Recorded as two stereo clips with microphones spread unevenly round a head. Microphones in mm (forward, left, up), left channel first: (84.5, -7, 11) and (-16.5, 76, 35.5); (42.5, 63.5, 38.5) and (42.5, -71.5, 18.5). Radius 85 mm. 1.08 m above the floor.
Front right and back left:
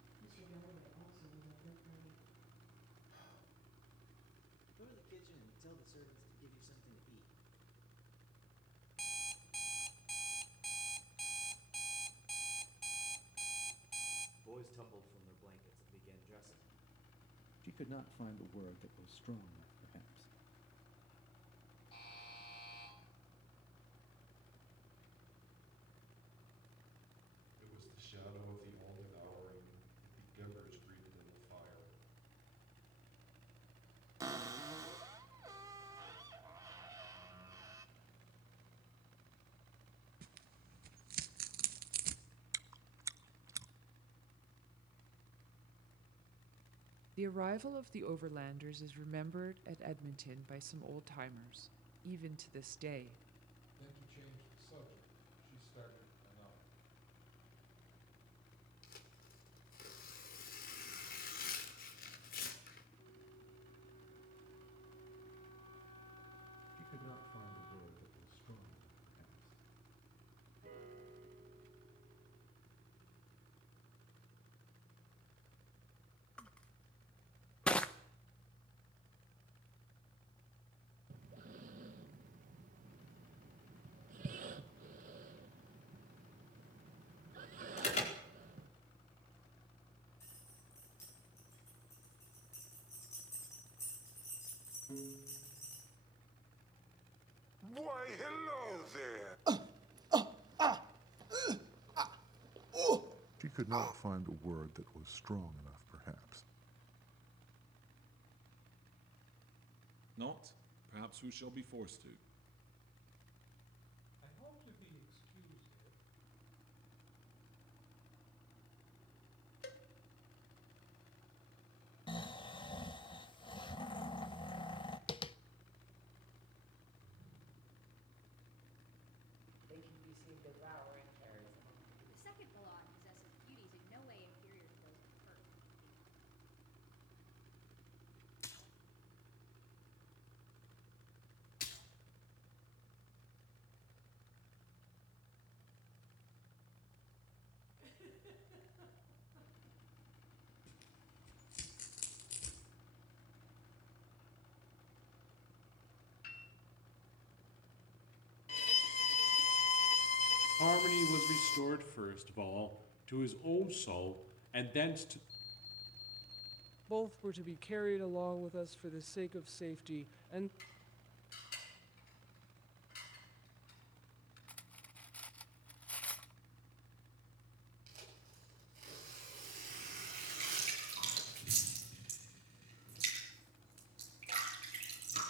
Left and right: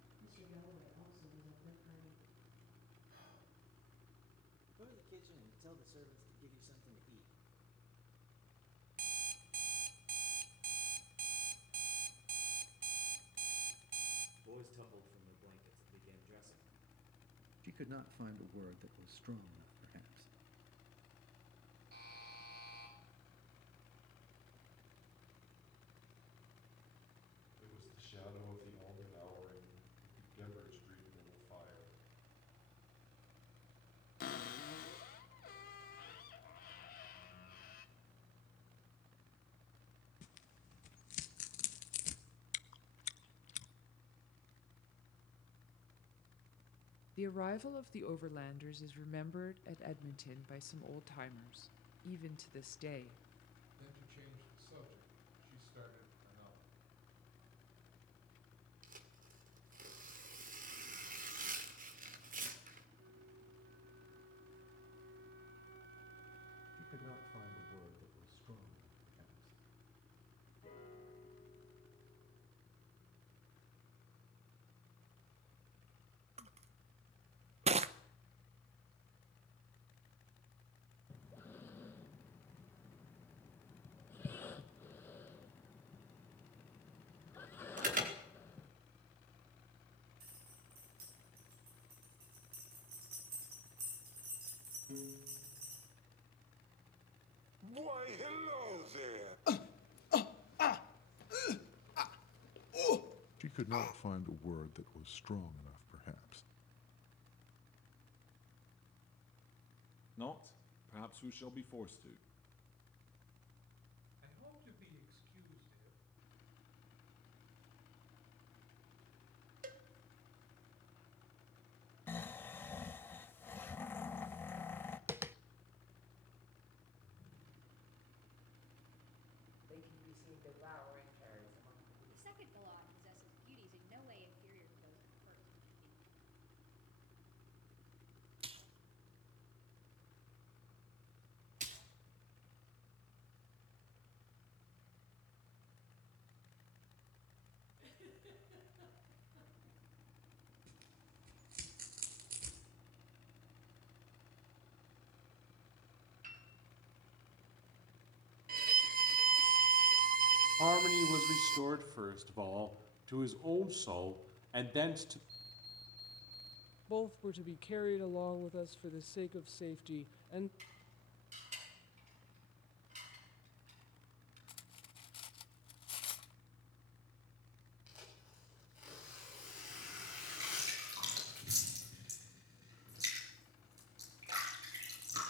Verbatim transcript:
Michigan Railway also was a good party. Go to the kitchen and tell the servants to give you something to eat. Boys tumbled from their blankets and began dressing. She could not find a word that was strong enough, perhaps. It was the shadow of the almond hour and Gebbers breathed in the fire. The arrival of the overlanders is remembered at Edmonton by some old-timers, even to this day. Then to change the subject, she started another. She could not find a word that was strong enough, perhaps. Why, hello there. Uh, uh, uh, uh, uh, she could not uh, find a word that was strong enough, perhaps. Not. Perhaps we shall be forced to. I hope to be excused devouring terrors among the The second Balad possesses beauties in no way inferior to those of the first. Harmony was restored first of all to his own soul, and thence to... Both were to be carried along with us for the sake of safety, and...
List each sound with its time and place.
0.2 s a woman speaking: 135° right, 10 m
3.1 s whispering: 80° right, 7 m
4.8 s a man speaking: 40° right, 3.5 m
9.0 s an alarm clock: 135° right, 0.7 m
14.4 s a man speaking: 130° right, 3.5 m
17.6 s a man speaking: 90° right, 1.2 m
21.9 s a buzzer: 100° right, 6.5 m
27.6 s a man speaking: 165° left, 7 m
34.2 s a cupboard door: 75° left, 1.7 m
40.2 s tearing paper: 135° left, 0.9 m
42.5 s chewing: 70° left, 0.6 m
47.2 s a woman speaking: 125° left, 0.6 m
53.8 s a man speaking: 95° right, 7.5 m
58.8 s tearing paper: 70° right, 2.5 m
63.0 s a flute: 105° right, 2 m
66.8 s a man speaking: 30° right, 4 m
70.6 s a piano: 140° left, 2.0 m
76.4 s crushing: 115° right, 0.7 m
81.1 s breathing: 170° left, 1.3 m
87.8 s an alarm: 80° right, 4.5 m
90.2 s keys jangling: 115° right, 8 m
94.9 s a piano: 105° right, 1.5 m
97.6 s laughter: 125° right, 0.8 m
99.5 s a shout: 80° left, 1.0 m
103.4 s a man speaking: 70° left, 0.9 m
110.2 s a man speaking: 170° left, 1.2 m
114.2 s a man speaking: 105° right, 4.5 m
119.6 s a cowbell: 70° right, 1.3 m
122.1 s snoring: 15° left, 1.0 m
125.1 s tapping: 30° right, 0.6 m
127.0 s a ringtone: 150° left, 4.5 m
129.7 s a woman speaking: 165° right, 6.5 m
132.1 s a woman speaking: 65° right, 2.5 m
138.4 s a splash: 95° right, 1.0 m
141.6 s a splash: 60° right, 2 m
147.8 s a giggle: 145° right, 5 m
150.7 s tearing paper: 80° right, 3.5 m
156.2 s a piano: 65° right, 4 m
158.5 s a violin: 85° right, 1.1 m
160.6 s a man speaking: 30° right, 2 m
165.3 s an alarm clock: 125° right, 4.5 m
166.9 s a woman speaking: 40° left, 0.6 m
170.6 s dishes clattering: 60° right, 7.5 m
174.5 s cutlery clinking: 45° left, 0.6 m
177.9 s tearing paper: 170° right, 8.5 m
180.4 s dripping: 160° right, 5 m